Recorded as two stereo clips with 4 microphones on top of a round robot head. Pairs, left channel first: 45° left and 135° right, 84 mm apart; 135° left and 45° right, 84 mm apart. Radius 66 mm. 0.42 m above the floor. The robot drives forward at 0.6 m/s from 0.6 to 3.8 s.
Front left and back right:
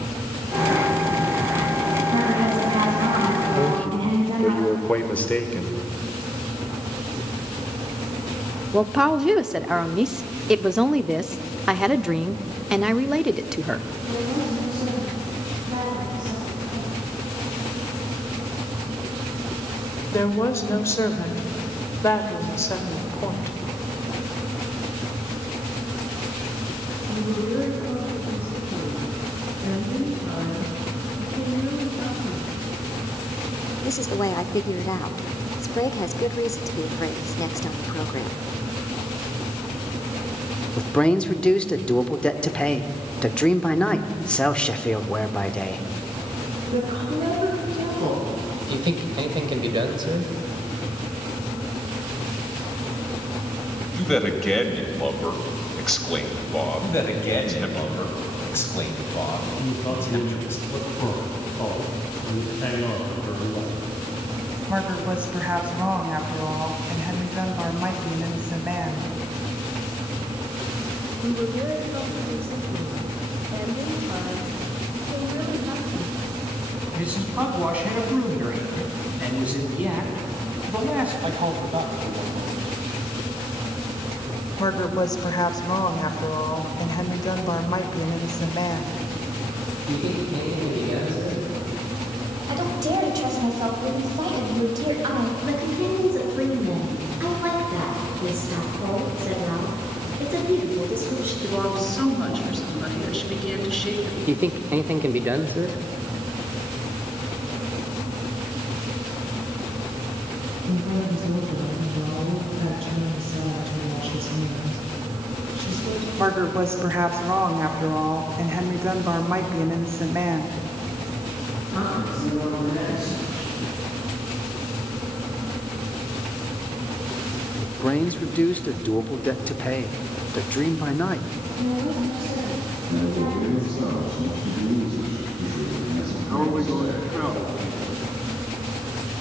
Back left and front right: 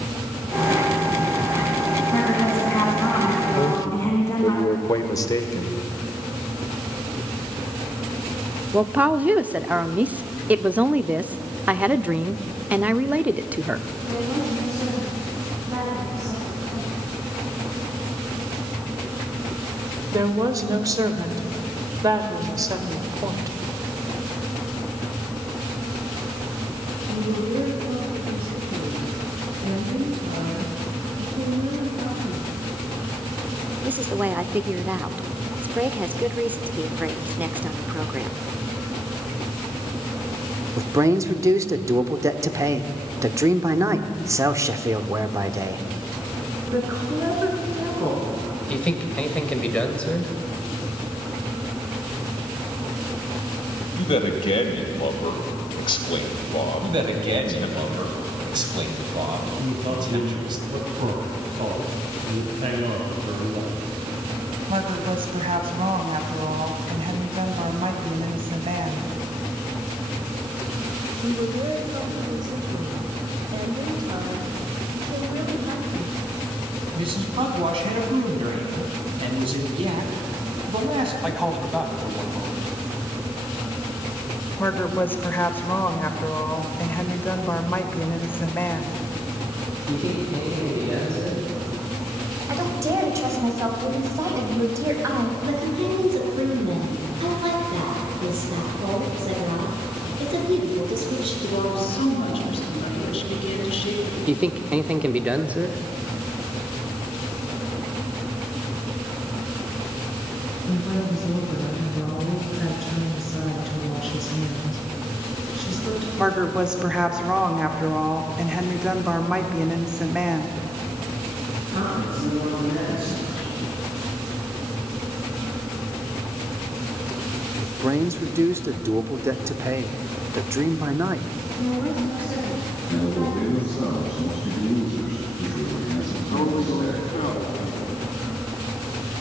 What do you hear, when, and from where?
2.1 s a woman speaking: 160° right, 4.5 m; by 4.6 s 165° right, 5.5 m
3.6 s a man speaking: 105° left, 2.0 m; by 5.8 s 110° left, 2.0 m
8.7 s a woman speaking: 65° right, 0.8 m
14.0 s a woman speaking: 100° right, 5 m
20.1 s a woman speaking: 5° right, 2.0 m
27.1 s a woman speaking: 65° right, 6.5 m
33.9 s a woman speaking: 15° left, 1.0 m
40.8 s a man speaking: 25° right, 1.2 m
46.7 s a woman speaking: 105° right, 5 m
48.7 s a man speaking: 150° right, 3 m
54.0 s a man speaking: 130° left, 3 m
56.8 s a man speaking: 15° right, 3.5 m
59.6 s a man speaking: 30° right, 2.5 m
64.7 s a woman speaking: 60° right, 2.5 m
71.2 s a woman speaking: 75° right, 2.5 m
77.0 s a man speaking: 60° right, 3.5 m
81.2 s a man speaking: 130° right, 2.5 m
84.6 s a woman speaking: 75° left, 1.8 m
89.9 s a man speaking: 105° right, 9.5 m
92.5 s a woman speaking: 95° right, 3.5 m
95.4 s a woman speaking: 65° right, 6 m
101.4 s a woman speaking: 140° left, 4.5 m
104.3 s a man speaking: 100° right, 1.0 m
110.7 s a woman speaking: 130° right, 8 m
116.2 s a woman speaking: 115° right, 1.4 m
121.7 s a man speaking: 55° right, 5.5 m
127.6 s a man speaking: 15° right, 0.9 m
131.6 s a woman speaking: 115° right, 4.5 m
132.9 s a man speaking: 130° right, 9 m
136.3 s a man speaking: 145° left, 4.5 m